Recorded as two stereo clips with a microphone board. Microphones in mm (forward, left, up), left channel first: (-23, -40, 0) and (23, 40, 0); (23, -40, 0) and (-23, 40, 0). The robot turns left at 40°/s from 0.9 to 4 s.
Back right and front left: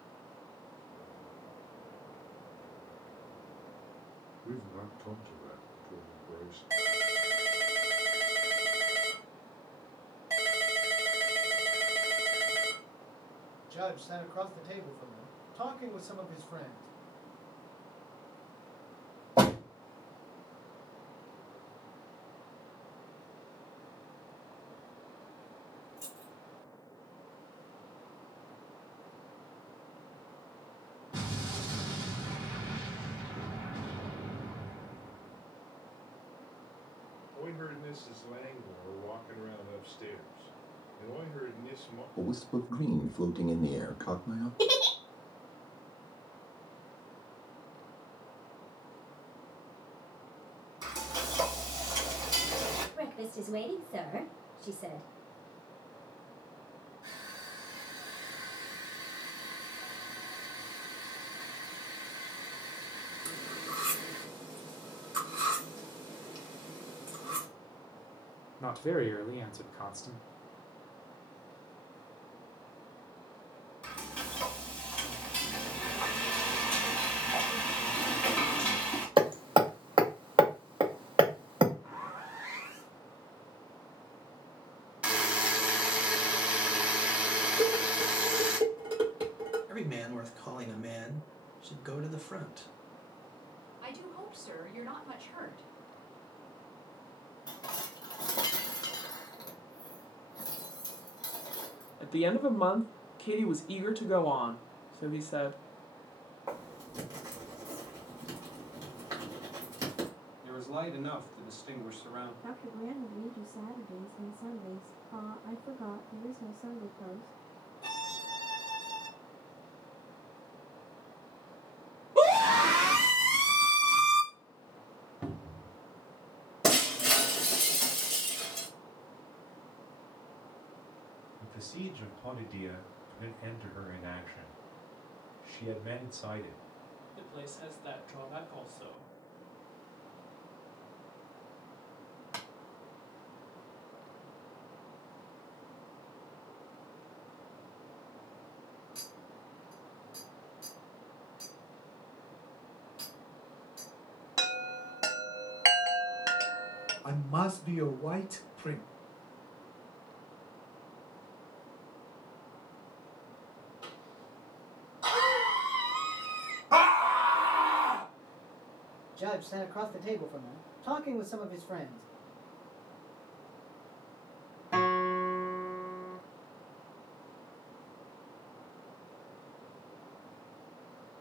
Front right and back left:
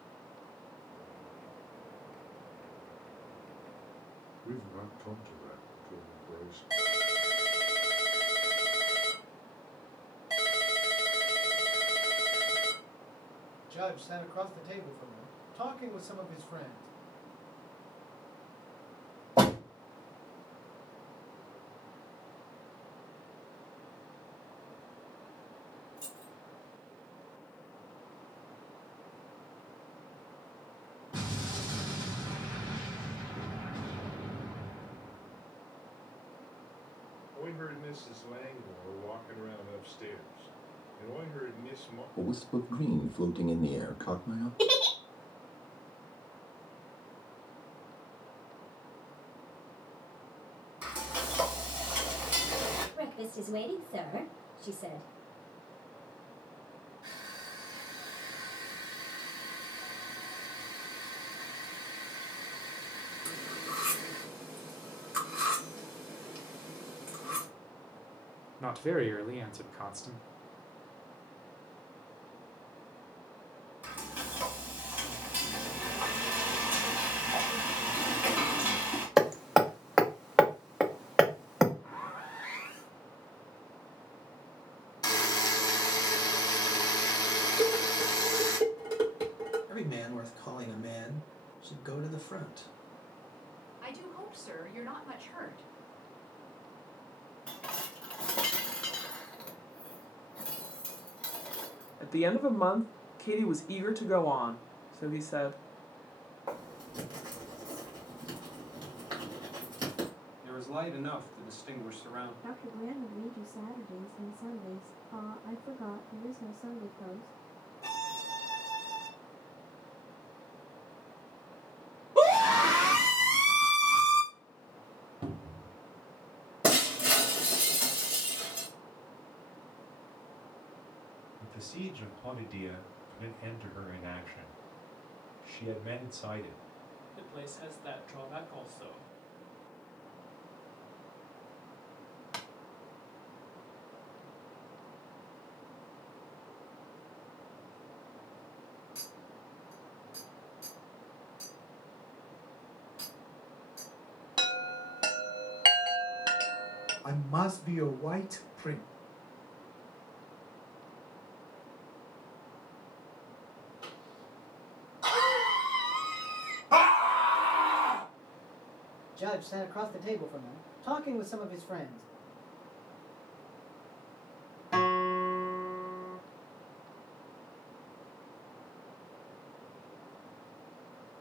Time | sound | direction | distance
4.4 | a man speaking | 80° left | 2.5 m
6.7 | a ringtone | 100° left | 1.4 m
13.7 | a man speaking | 100° left | 1.5 m
19.4 | a door slam | 90° left | 2.5 m
26.0 | keys jangling | 100° left | 1.0 m
31.1 | an explosion | 90° left | 2 m
37.4 | a man speaking | 120° right | 1.0 m
42.2 | a man speaking | 80° right | 0.7 m
44.6 | a giggle | 135° right | 1.1 m
50.8 | frying | 55° left | 2.0 m
53.0 | a woman speaking | 110° left | 1.2 m
57.0 | crushing | 95° left | 2.5 m
63.2 | cutlery clinking | 55° left | 1.4 m
68.6 | a man speaking | 155° right | 0.6 m
73.8 | frying | 170° left | 1.4 m
79.2 | hammering | 35° left | 0.5 m
81.8 | a zipper | 10° left | 0.8 m
85.0 | a buzzer | 20° right | 0.9 m
87.6 | dishes clattering | 80° left | 3 m
89.7 | a man speaking | 30° right | 0.8 m
93.8 | a woman speaking | 65° left | 1.6 m
97.5 | dishes clattering | 135° right | 0.6 m
102.0 | a woman speaking | 115° right | 0.6 m
106.5 | writing | 100° left | 1.7 m
110.4 | a man speaking | 55° left | 1.5 m
112.4 | a woman speaking | 85° left | 2 m
117.8 | a violin | 105° right | 0.5 m
122.2 | a scream | 75° left | 1.2 m
125.2 | a cupboard door | 135° left | 0.5 m
126.6 | breaking glass | 155° left | 1.2 m
131.4 | a man speaking | 95° left | 1.9 m
137.2 | a woman speaking | 55° left | 1.4 m
142.3 | tapping | 20° left | 0.8 m
148.9 | a clink | 65° left | 2.5 m
154.4 | a chime | 105° left | 0.5 m
157.0 | a man speaking | 110° right | 1.1 m
163.8 | a cough | 85° left | 1.6 m
166.7 | a scream | 100° left | 2.5 m
169.2 | a man speaking | 80° left | 2.5 m
174.7 | a guitar | 30° left | 1.4 m